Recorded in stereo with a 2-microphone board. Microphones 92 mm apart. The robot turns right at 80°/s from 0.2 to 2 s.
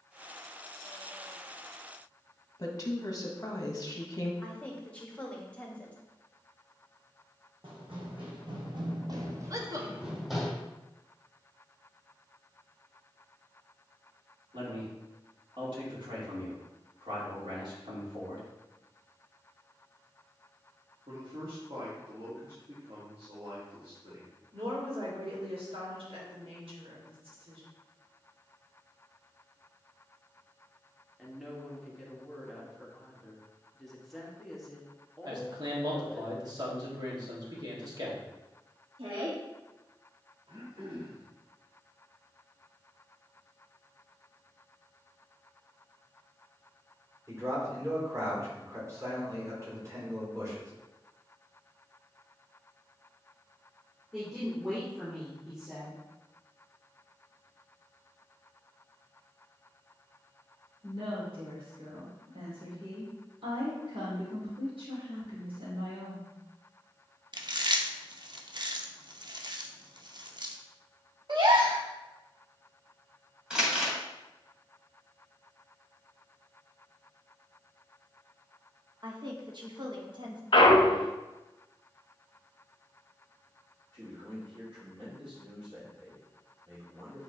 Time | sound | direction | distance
2.6 | a woman speaking | 40° left (ahead or behind) | 1.3 m
4.4 | a woman speaking | 15° left (ahead or behind) | 1.7 m
7.6 | running footsteps | 65° right (ahead or behind) | 2.5 m
9.5 | a woman speaking | 35° right (ahead or behind) | 1.0 m
14.5 | a man speaking | 65° right (ahead or behind) | 3 m
21.1 | a man speaking | 55° right (ahead or behind) | 1.9 m
24.5 | a woman speaking | 85° right | 3 m
31.2 | a woman speaking | 5° left (ahead or behind) | 1.8 m
35.2 | a man speaking | 50° right (ahead or behind) | 2 m
39.0 | a woman speaking | 65° right (ahead or behind) | 1.3 m
40.5 | throat clearing | 70° right (ahead or behind) | 2.5 m
47.3 | a man speaking | 35° right (ahead or behind) | 3.5 m
54.1 | a woman speaking | 10° right (ahead or behind) | 3 m
60.8 | a woman speaking | 70° right (ahead or behind) | 2.5 m
67.3 | chewing | 50° right (ahead or behind) | 0.7 m
71.3 | a gasp | 55° right (ahead or behind) | 1.3 m
73.5 | crumpling | 10° right (ahead or behind) | 3 m
79.0 | a woman speaking | 55° right (ahead or behind) | 1.3 m
80.5 | a clunk | 60° left (ahead or behind) | 0.8 m
83.9 | a man speaking | 65° right (ahead or behind) | 3.5 m